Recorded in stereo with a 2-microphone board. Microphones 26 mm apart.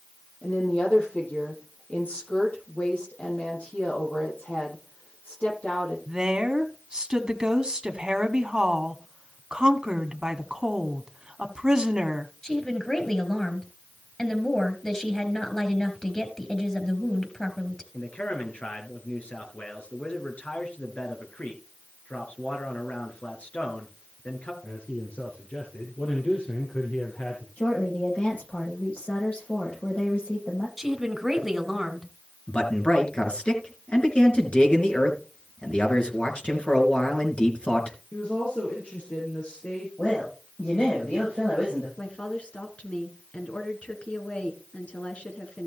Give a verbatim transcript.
And then the other figure, in skirt, waist, and mantilla over its head, stepped out. At there stood the ghost of Harrowby Hall, conquered by the cold, a prisoner. She had been greatly alarmed, and the more that she had not light enough to get the edges of the wound properly. In the Karaman tribe of New South Wales, the wizard retires to the bed of a creek, drops water on a round flat stone, then comes. As he himself suggested, what inducement could he have had? Shortly, the advance party reached Sutter's Fort, where they received the much. She had been greatly alarmed. Button Bright got a stick and began to dig in the earth, and the others watched him for a while in deep thought. He was also interested in the state. Well, you know, the old fellow isn't a... My father stopped me and ordered Turkey away until I should have finished.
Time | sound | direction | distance
0.4 | a woman speaking | 75° left (ahead or behind) | 7 m
6.1 | a woman speaking | 25° right (ahead or behind) | 1.6 m
12.4 | a woman speaking | 25° left (ahead or behind) | 3.5 m
17.9 | a man speaking | 70° left (ahead or behind) | 3.5 m
24.6 | a man speaking | 70° left (ahead or behind) | 3.5 m
27.6 | a woman speaking | 65° left (ahead or behind) | 8.5 m
30.8 | a woman speaking | 5° right (ahead or behind) | 2.5 m
32.5 | a man speaking | 50° left (ahead or behind) | 3.5 m
38.1 | a woman speaking | 60° left (ahead or behind) | 4.5 m
40.0 | a man speaking | 70° left (ahead or behind) | 9.5 m
42.0 | a woman speaking | 60° left (ahead or behind) | 3.5 m